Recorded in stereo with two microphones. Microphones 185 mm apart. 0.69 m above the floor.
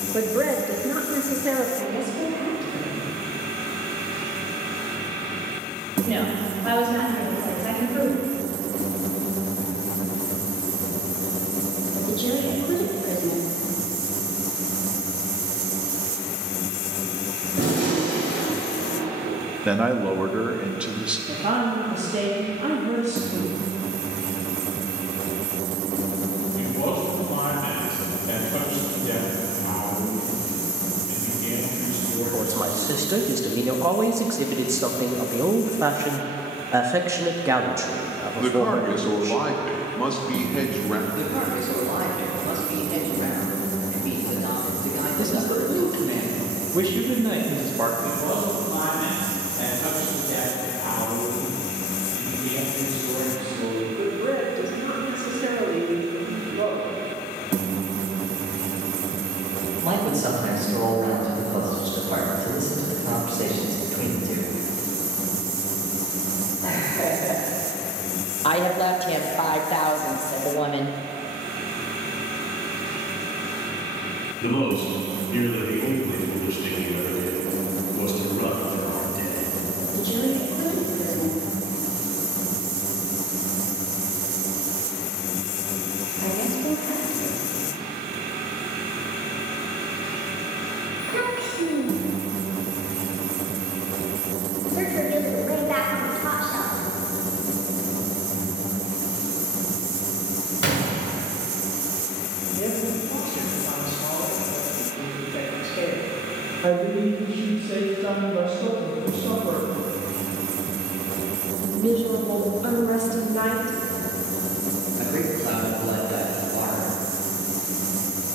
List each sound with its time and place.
0.1 s a woman speaking: 10° right (ahead or behind), 0.7 m
1.8 s a woman speaking: 75° right (ahead or behind), 2.5 m
6.0 s a woman speaking: 5° right (ahead or behind), 2.5 m
11.9 s a woman speaking: 25° left (ahead or behind), 1.2 m
17.6 s a gunshot: 75° right (ahead or behind), 1.7 m
19.6 s a man speaking: 5° right (ahead or behind), 0.5 m
21.3 s a woman speaking: 40° right (ahead or behind), 0.9 m
26.6 s a man speaking: 50° left (ahead or behind), 1.8 m
32.3 s a man speaking: 15° right (ahead or behind), 0.6 m
38.4 s a man speaking: 5° left (ahead or behind), 0.8 m
41.1 s a man speaking: 40° right (ahead or behind), 1.4 m
45.2 s a man speaking: 20° right (ahead or behind), 0.9 m
48.0 s a man speaking: 50° right (ahead or behind), 3 m
54.0 s a woman speaking: 45° right (ahead or behind), 1.4 m
59.8 s a man speaking: 40° right (ahead or behind), 2.5 m
66.6 s laughter: 20° left (ahead or behind), 1.3 m
68.4 s a woman speaking: 30° left (ahead or behind), 0.6 m
74.4 s a man speaking: 50° left (ahead or behind), 1.8 m
79.8 s a woman speaking: 20° left (ahead or behind), 2.0 m
86.2 s a woman speaking: 50° left (ahead or behind), 1.1 m
91.0 s a child speaking: 75° right (ahead or behind), 1.8 m
94.7 s a woman speaking: 5° right (ahead or behind), 1.7 m
100.6 s a gunshot: 70° right (ahead or behind), 1.2 m
102.6 s a man speaking: 40° left (ahead or behind), 1.4 m
106.6 s a woman speaking: 30° right (ahead or behind), 1.4 m
111.6 s a woman speaking: 40° right (ahead or behind), 1.0 m
115.0 s a man speaking: 65° right (ahead or behind), 1.6 m